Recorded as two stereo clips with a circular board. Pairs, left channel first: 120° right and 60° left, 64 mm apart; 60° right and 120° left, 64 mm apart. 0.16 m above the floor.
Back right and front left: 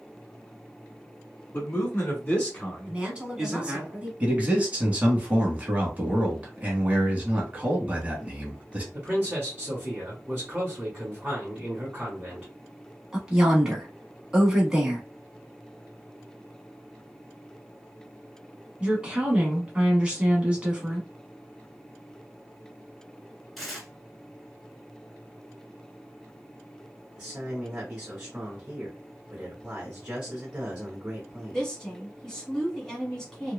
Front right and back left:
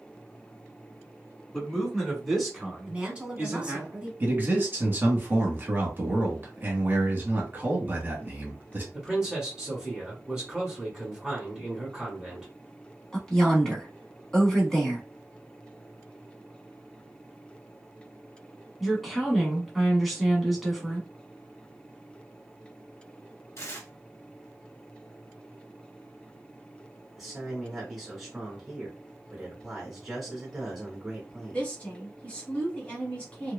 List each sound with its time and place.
1.5 s a man speaking: 135° right, 1.4 m; by 3.9 s 110° left, 1.2 m
2.9 s a woman speaking: 90° left, 1.0 m
4.2 s a man speaking: 105° left, 1.2 m
8.9 s a man speaking: 60° left, 1.7 m
13.1 s a woman speaking: straight ahead, 1.0 m
18.8 s a woman speaking: 35° left, 1.0 m
23.6 s tearing paper: 30° right, 1.1 m
27.2 s a man speaking: 45° left, 1.6 m
31.5 s a woman speaking: 65° right, 1.4 m